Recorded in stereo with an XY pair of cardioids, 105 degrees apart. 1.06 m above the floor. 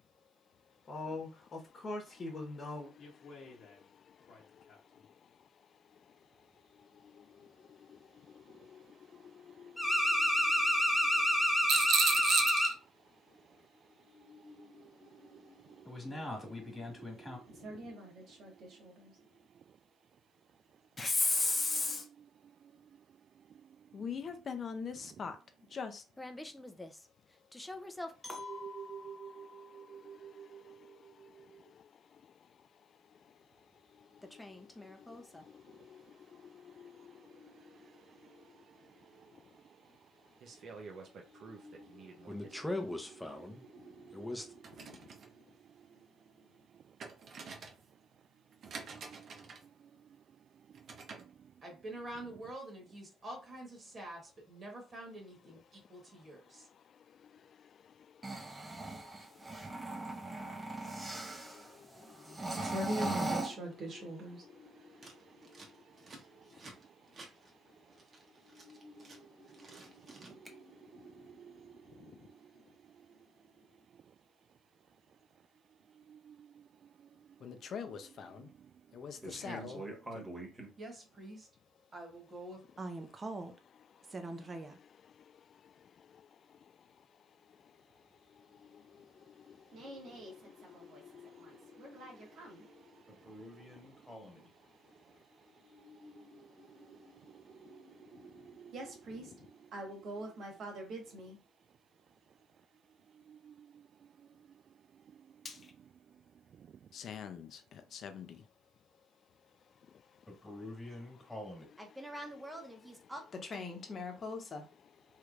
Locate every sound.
0.9 s a man speaking: 40° left, 1.2 m
3.0 s a man speaking: 55° left, 0.9 m
9.8 s an alarm: 5° left, 1.5 m
11.7 s a rattle: 60° right, 0.6 m
15.8 s a man speaking: 15° left, 1.7 m
17.5 s a woman speaking: 60° right, 1.5 m
21.0 s a hiss: 25° left, 0.8 m
23.9 s a woman speaking: 40° left, 0.6 m
26.2 s a woman speaking: 10° left, 0.6 m
28.2 s a clink: 10° left, 1.6 m
34.2 s a woman speaking: 10° left, 0.8 m
40.4 s a man speaking: 60° right, 0.7 m
42.3 s a man speaking: 5° left, 0.7 m
44.6 s a rattle: 55° right, 0.7 m
51.6 s a woman speaking: 40° right, 1.3 m
58.2 s snoring: 15° right, 0.6 m
62.6 s a woman speaking: 50° right, 1.2 m
65.0 s scissors: 40° right, 1.0 m
70.5 s a finger snap: 5° right, 0.8 m
77.4 s a man speaking: 55° left, 0.6 m
79.2 s a man speaking: 15° right, 1.3 m
80.8 s a woman speaking: 35° right, 1.3 m
82.8 s a woman speaking: 25° right, 0.6 m
89.7 s a woman speaking: 60° right, 1.5 m
93.1 s a man speaking: straight ahead, 1.4 m
98.7 s a woman speaking: 60° right, 1.4 m
105.5 s frying: 35° left, 0.6 m
106.9 s a man speaking: 60° left, 0.5 m
110.3 s a man speaking: 15° left, 1.6 m
111.8 s a woman speaking: 5° right, 1.0 m
113.3 s a woman speaking: 40° left, 1.0 m